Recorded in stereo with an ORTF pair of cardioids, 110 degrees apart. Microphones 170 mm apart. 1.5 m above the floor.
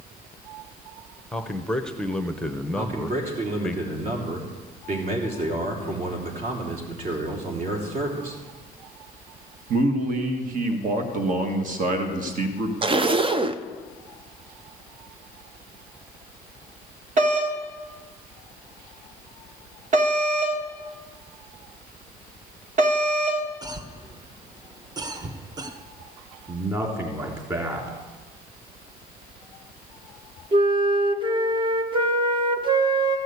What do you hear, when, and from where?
1.3 s a man speaking: 5° left, 0.8 m
2.8 s a man speaking: 55° right, 3.5 m
9.7 s a man speaking: 50° right, 1.6 m
12.8 s a zipper: 30° right, 0.6 m
17.2 s a doorbell: 50° right, 2.5 m
23.6 s a cough: 25° right, 1.4 m
26.5 s a man speaking: 20° right, 3.5 m
30.5 s a flute: 30° right, 1.2 m